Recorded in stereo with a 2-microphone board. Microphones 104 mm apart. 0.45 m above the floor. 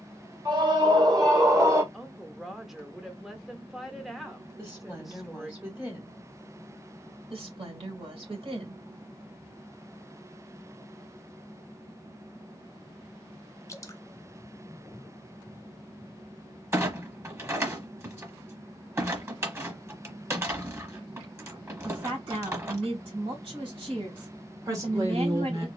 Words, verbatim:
Uncle Roger would have let them fight it out. The splendor was within. The splendor was within. They sat down amid tumultuous cheers. Press and the man who had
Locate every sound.
0.5 s a scream: 50° right (ahead or behind), 1.6 m; by 1.8 s 25° right (ahead or behind), 1.1 m
1.9 s a woman speaking: centre (ahead or behind), 0.9 m
4.6 s a woman speaking: 10° right (ahead or behind), 2 m
7.3 s a woman speaking: 65° right (ahead or behind), 2 m
13.7 s dripping: 30° left (ahead or behind), 0.6 m
16.7 s a clunk: 30° right (ahead or behind), 1.1 m
21.8 s a woman speaking: 60° right (ahead or behind), 2.5 m
24.7 s a woman speaking: 30° right (ahead or behind), 1.6 m